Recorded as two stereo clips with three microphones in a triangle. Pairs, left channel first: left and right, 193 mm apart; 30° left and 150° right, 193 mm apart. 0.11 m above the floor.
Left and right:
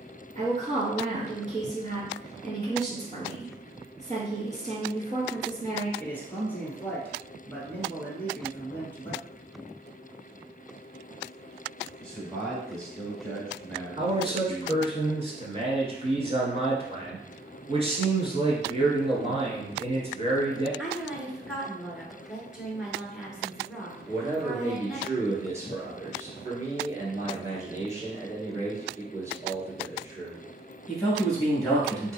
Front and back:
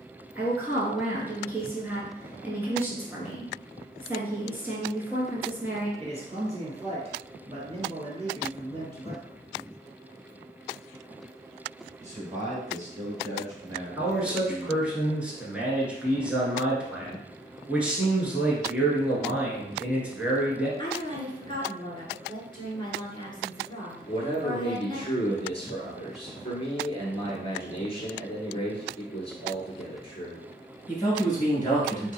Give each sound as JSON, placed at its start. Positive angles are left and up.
{"t": 0.3, "sound": "a woman speaking", "azimuth_deg": -80, "distance_m": 1.3}
{"t": 6.0, "sound": "a man speaking", "azimuth_deg": 170, "distance_m": 1.5}
{"t": 12.0, "sound": "a man speaking", "azimuth_deg": -175, "distance_m": 1.6}
{"t": 14.0, "sound": "a man speaking", "azimuth_deg": -70, "distance_m": 1.3}
{"t": 20.8, "sound": "a woman speaking", "azimuth_deg": -5, "distance_m": 1.2}
{"t": 24.1, "sound": "a man speaking", "azimuth_deg": -20, "distance_m": 1.6}
{"t": 30.9, "sound": "a man speaking", "azimuth_deg": 5, "distance_m": 1.8}